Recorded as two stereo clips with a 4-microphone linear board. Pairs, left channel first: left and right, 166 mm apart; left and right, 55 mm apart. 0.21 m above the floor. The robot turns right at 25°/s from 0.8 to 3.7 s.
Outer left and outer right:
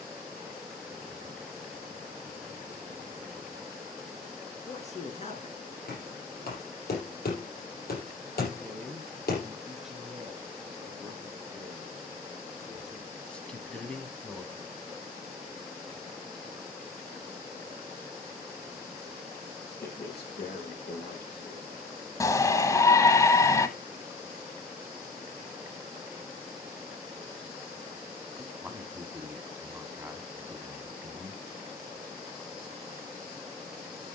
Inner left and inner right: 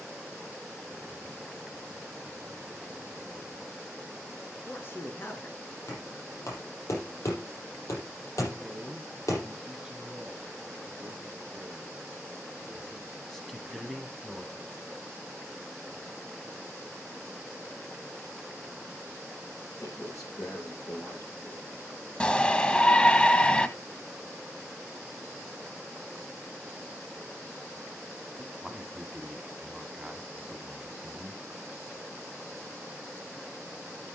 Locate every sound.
4.5 s a man speaking: 45° left (ahead or behind), 2.5 m
5.9 s knocking: 70° left (ahead or behind), 5.5 m
8.5 s a man speaking: 5° right (ahead or behind), 3.5 m
13.3 s a man speaking: 5° left (ahead or behind), 1.7 m
19.8 s a man speaking: 80° left, 7 m
22.2 s a shout: 20° left (ahead or behind), 1.2 m
28.4 s a man speaking: 10° right (ahead or behind), 1.3 m